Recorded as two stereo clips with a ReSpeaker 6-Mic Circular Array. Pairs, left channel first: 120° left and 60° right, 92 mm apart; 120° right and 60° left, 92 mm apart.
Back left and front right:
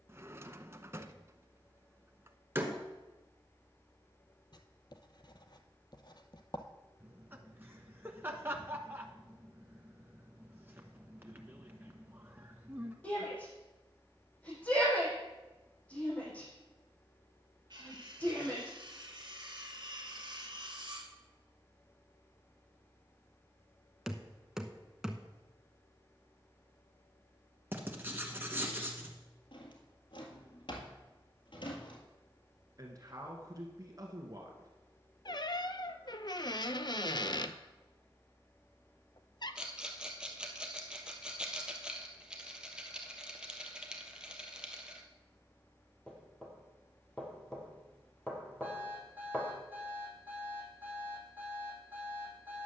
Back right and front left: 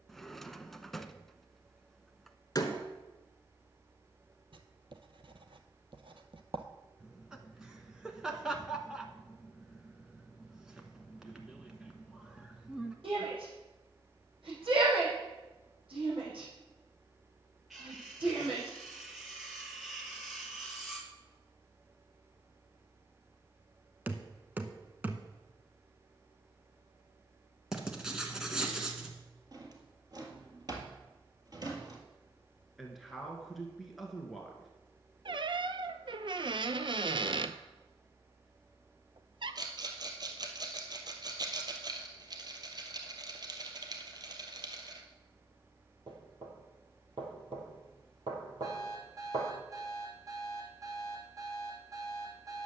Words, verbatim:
Damn it! Damn it! Damn it! Damn it! And how could it be otherwise?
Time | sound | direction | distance
0.1 | a drawer | 35° right | 0.6 m
2.5 | a door slam | 110° right | 1.4 m
4.5 | writing | 80° left | 0.8 m
7.0 | laughter | 20° right | 1.1 m
13.0 | a shout | 45° left | 5.5 m
17.7 | cutlery clinking | 30° right | 1.7 m
24.1 | knocking | 15° left | 0.9 m
27.7 | writing | 20° right | 1.3 m
29.5 | a drawer | 100° left | 1.8 m
32.8 | a man speaking | 30° right | 1.6 m
35.2 | a squeak | 85° left | 0.5 m
39.5 | a rattle | 20° left | 1.4 m
46.1 | knocking | 40° left | 2 m
48.6 | an alarm clock | 10° left | 3 m